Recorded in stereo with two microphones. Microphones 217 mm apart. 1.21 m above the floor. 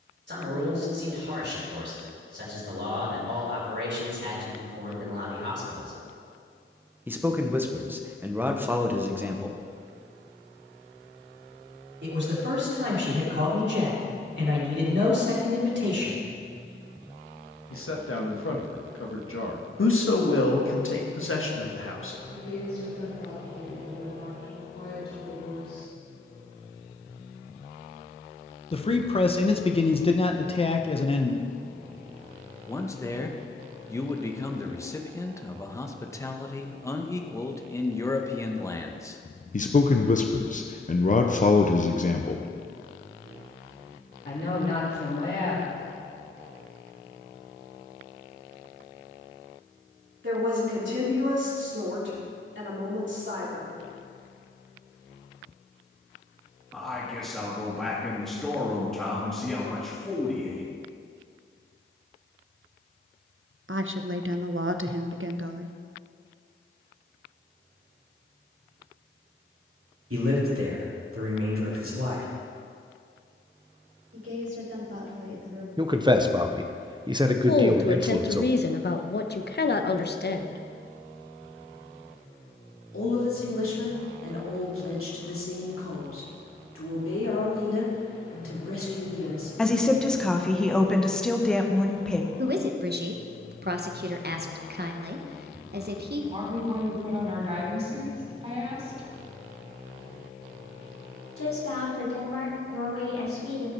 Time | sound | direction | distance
0.3 | a man speaking | 55° right (ahead or behind) | 4 m
7.1 | a man speaking | 10° right (ahead or behind) | 0.9 m
12.0 | a man speaking | 55° right (ahead or behind) | 2.5 m
17.7 | a man speaking | 75° left (ahead or behind) | 1.2 m
19.8 | a man speaking | 70° left (ahead or behind) | 1.6 m
22.3 | a woman speaking | 65° left (ahead or behind) | 4.5 m
28.7 | a man speaking | 25° left (ahead or behind) | 0.6 m
32.7 | a man speaking | 15° left (ahead or behind) | 0.8 m
39.5 | a man speaking | 35° left (ahead or behind) | 0.6 m
44.2 | a man speaking | 50° left (ahead or behind) | 2 m
50.2 | a woman speaking | 60° right (ahead or behind) | 3.5 m
56.7 | a man speaking | centre (ahead or behind) | 2 m
63.7 | a woman speaking | 65° right (ahead or behind) | 0.7 m
70.1 | a man speaking | 80° right | 3 m
74.1 | a woman speaking | 85° right | 4 m
75.8 | a man speaking | 20° right (ahead or behind) | 0.6 m
77.5 | a woman speaking | 50° left (ahead or behind) | 0.7 m
82.9 | a woman speaking | 75° left (ahead or behind) | 2.5 m
89.6 | a woman speaking | 5° left (ahead or behind) | 0.8 m
92.4 | a woman speaking | 50° right (ahead or behind) | 1.0 m
96.3 | a woman speaking | 25° right (ahead or behind) | 3 m
101.4 | a woman speaking | 80° left | 3 m